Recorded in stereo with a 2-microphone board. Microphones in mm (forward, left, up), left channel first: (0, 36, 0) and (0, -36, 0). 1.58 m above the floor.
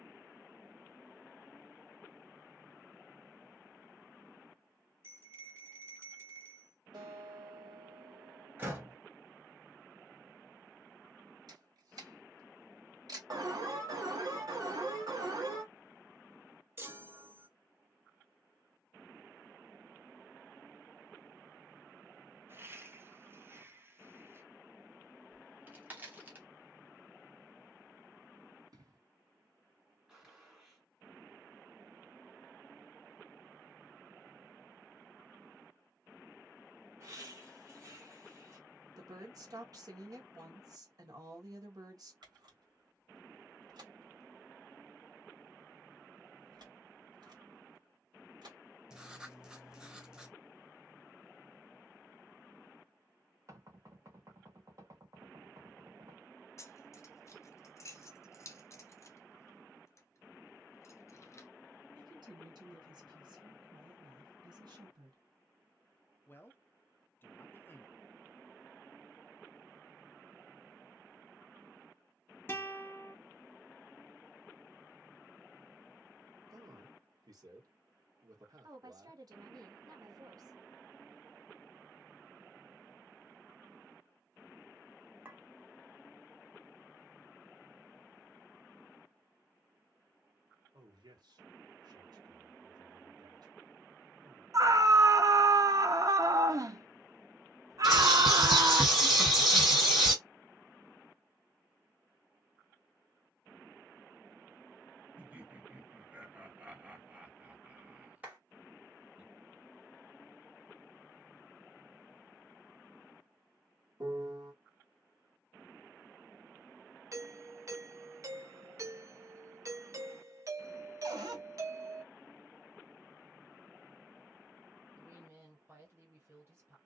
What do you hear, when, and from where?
5.0 s a bell: 35° right (ahead or behind), 1.8 m
6.9 s a guitar: 80° right, 1.1 m
8.6 s a door slam: 25° right (ahead or behind), 1.0 m
11.5 s a camera shutter: 60° right (ahead or behind), 1.8 m
13.3 s an alarm: 55° right (ahead or behind), 1.2 m
16.8 s a chime: 30° right (ahead or behind), 0.6 m
22.5 s laughter: 30° right (ahead or behind), 0.7 m
25.3 s a crack: 25° right (ahead or behind), 0.9 m
28.7 s an explosion: 65° right (ahead or behind), 1.8 m
30.1 s a gunshot: 10° right (ahead or behind), 1.4 m
37.0 s laughter: 40° right (ahead or behind), 0.6 m
39.0 s a woman speaking: 55° right (ahead or behind), 1.3 m
42.2 s a camera shutter: 80° right, 1.3 m
48.9 s writing: 10° right (ahead or behind), 0.7 m
53.5 s knocking: 45° right (ahead or behind), 1.0 m
56.6 s keys jangling: 40° left (ahead or behind), 0.6 m
62.0 s a woman speaking: 80° right, 1.8 m
66.3 s a man speaking: 30° left (ahead or behind), 0.5 m
72.5 s a guitar: 30° left (ahead or behind), 0.8 m
76.5 s a man speaking: 55° right (ahead or behind), 1.1 m
78.6 s a woman speaking: 60° right (ahead or behind), 0.9 m
85.2 s a clink: 25° right (ahead or behind), 0.5 m
90.7 s a man speaking: 65° right (ahead or behind), 1.3 m
94.5 s a scream: 50° right (ahead or behind), 0.6 m
97.8 s a bird: 5° right (ahead or behind), 1.9 m
105.2 s laughter: 20° right (ahead or behind), 0.8 m
108.2 s a clap: 20° right (ahead or behind), 1.4 m
114.0 s a piano: 65° right (ahead or behind), 1.7 m
117.1 s a doorbell: 45° right (ahead or behind), 0.6 m
121.0 s a cupboard door: 55° right (ahead or behind), 1.8 m
125.0 s a woman speaking: 30° right (ahead or behind), 1.3 m